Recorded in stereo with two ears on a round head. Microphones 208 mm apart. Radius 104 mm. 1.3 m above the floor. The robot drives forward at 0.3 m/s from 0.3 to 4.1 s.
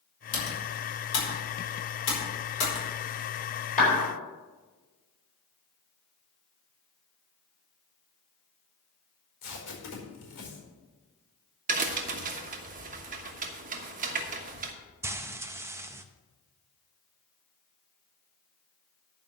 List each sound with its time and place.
0.3 s typing on a keyboard: 65° left (ahead or behind), 4.5 m; by 2.9 s 55° left (ahead or behind), 5 m
3.8 s a clap: 35° left (ahead or behind), 5.5 m
9.4 s tape being pulled: 75° left (ahead or behind), 4.5 m
11.7 s a crack: 35° right (ahead or behind), 1.2 m
15.0 s frying: 10° right (ahead or behind), 0.6 m